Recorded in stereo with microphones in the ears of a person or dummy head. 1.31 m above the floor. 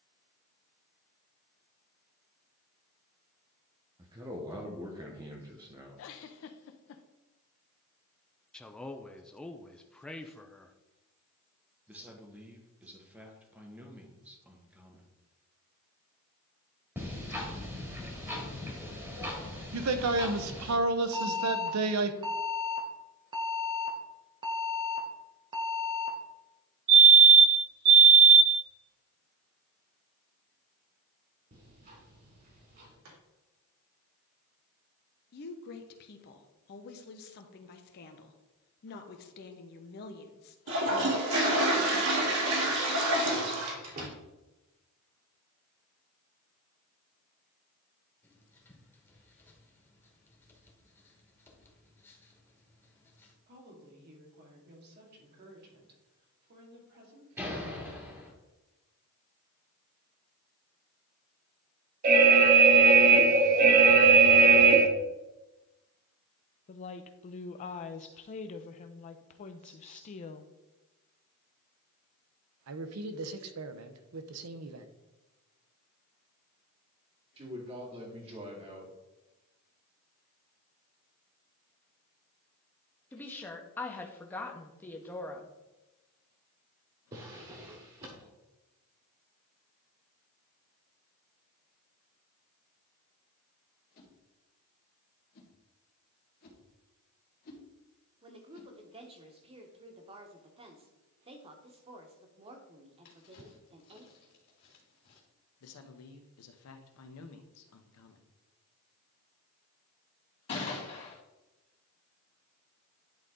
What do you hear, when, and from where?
4.0 s a man speaking: 20° right (ahead or behind), 0.9 m
6.0 s a giggle: 70° left (ahead or behind), 0.7 m
8.5 s a man speaking: 5° left (ahead or behind), 0.5 m
11.9 s a man speaking: 10° right (ahead or behind), 1.5 m
17.0 s ticking: 15° right (ahead or behind), 2.5 m
19.7 s a man speaking: 75° right (ahead or behind), 0.7 m
21.1 s an alarm: 20° right (ahead or behind), 1.2 m
26.9 s a fire alarm: 55° right (ahead or behind), 1.9 m
31.5 s ticking: 50° right (ahead or behind), 3.5 m
33.0 s chopping: 90° right, 2.5 m
35.3 s a woman speaking: 55° left (ahead or behind), 1.0 m
40.7 s a toilet flushing: 65° right (ahead or behind), 1.4 m
43.8 s a door slam: 50° right (ahead or behind), 3.5 m
48.2 s writing: 10° left (ahead or behind), 2 m
53.5 s a woman speaking: 55° right (ahead or behind), 2.5 m
57.4 s a door slam: 10° right (ahead or behind), 2 m
62.0 s an alarm: 50° right (ahead or behind), 1.0 m
66.7 s a woman speaking: 40° left (ahead or behind), 0.6 m
72.7 s a man speaking: 80° right, 0.8 m
77.4 s a man speaking: 35° right (ahead or behind), 2.5 m
83.1 s a woman speaking: 10° left (ahead or behind), 0.8 m
87.1 s a drawer: 20° right (ahead or behind), 1.0 m
94.0 s a whoosh: 50° left (ahead or behind), 1.7 m
98.2 s a woman speaking: 30° right (ahead or behind), 1.1 m
103.0 s a drawer: 50° left (ahead or behind), 2 m
105.6 s a man speaking: 75° left (ahead or behind), 0.9 m
110.5 s a gunshot: 40° left (ahead or behind), 1.9 m